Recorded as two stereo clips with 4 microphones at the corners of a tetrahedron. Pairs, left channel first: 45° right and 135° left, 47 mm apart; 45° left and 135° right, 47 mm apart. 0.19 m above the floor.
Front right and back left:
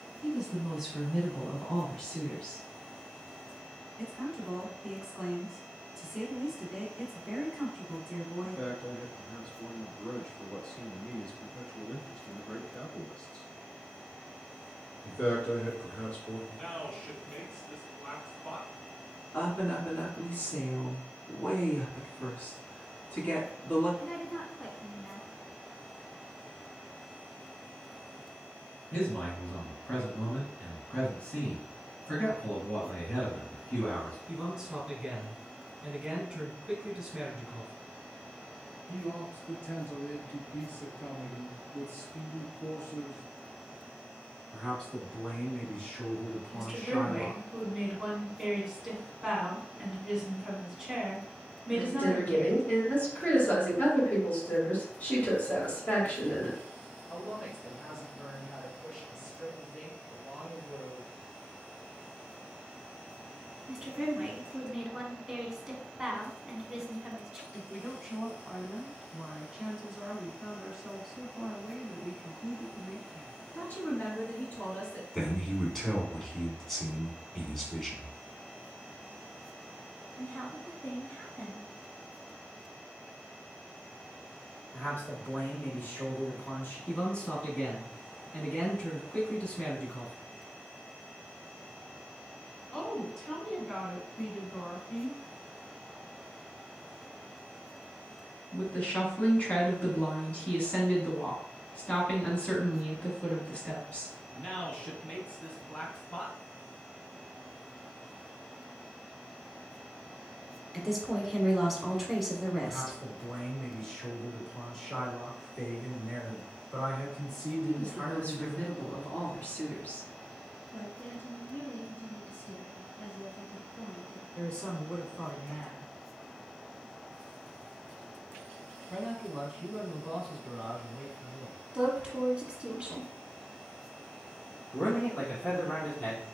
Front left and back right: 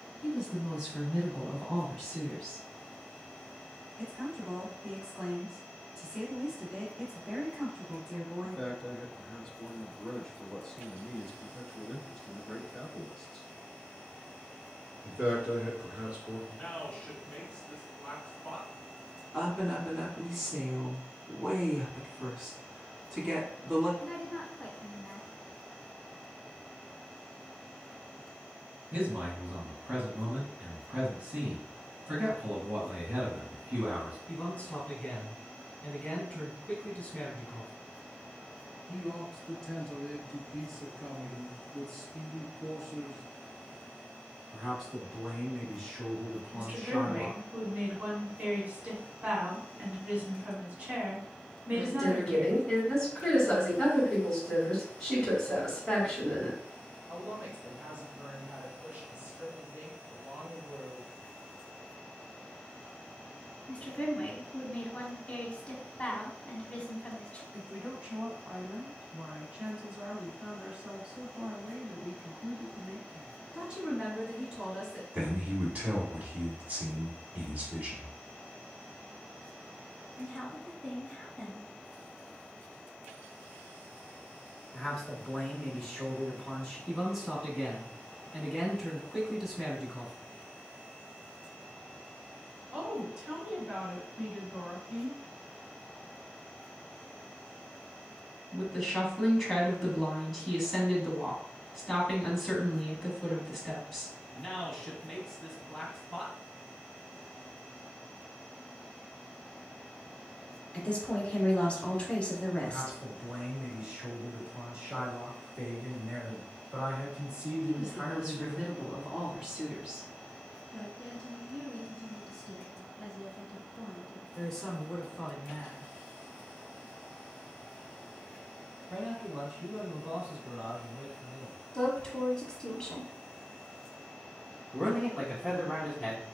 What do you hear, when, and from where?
0.2 s a woman speaking: 170° left, 1.4 m; by 2.7 s 25° right, 1.5 m
4.0 s a woman speaking: 170° right, 1.0 m
8.4 s a man speaking: 20° right, 1.0 m
15.0 s a man speaking: 85° right, 2 m
16.5 s a man speaking: 10° left, 1.2 m
19.3 s a woman speaking: 55° right, 2 m
24.0 s a woman speaking: 10° right, 1.1 m
28.9 s a man speaking: 95° right, 1.9 m
34.3 s a man speaking: 70° left, 1.3 m
38.9 s a man speaking: 50° right, 1.7 m
44.5 s a man speaking: 45° right, 1.4 m
46.5 s a woman speaking: 150° right, 1.5 m
51.7 s a woman speaking: 40° right, 2 m
57.1 s a woman speaking: 125° right, 1.6 m
63.7 s a woman speaking: 65° left, 1.1 m
67.5 s a woman speaking: 140° right, 1.0 m
73.5 s a woman speaking: 65° right, 2 m
75.1 s a man speaking: 125° right, 1.2 m
80.2 s a woman speaking: 35° right, 2 m
84.7 s a man speaking: 40° right, 2 m
86.9 s a man speaking: 50° right, 1.6 m
92.7 s a woman speaking: 105° right, 1.1 m
98.5 s a woman speaking: 40° right, 1.5 m
104.3 s a man speaking: 50° right, 1.3 m
110.7 s a woman speaking: 50° left, 1.1 m
112.6 s a man speaking: 120° right, 1.5 m
117.7 s a woman speaking: 65° right, 2.0 m
120.7 s a woman speaking: 35° right, 2 m
124.3 s a man speaking: 20° right, 1.1 m
128.9 s a man speaking: 170° right, 1.2 m
131.7 s a woman speaking: 95° left, 1.1 m
134.7 s a man speaking: 35° right, 1.6 m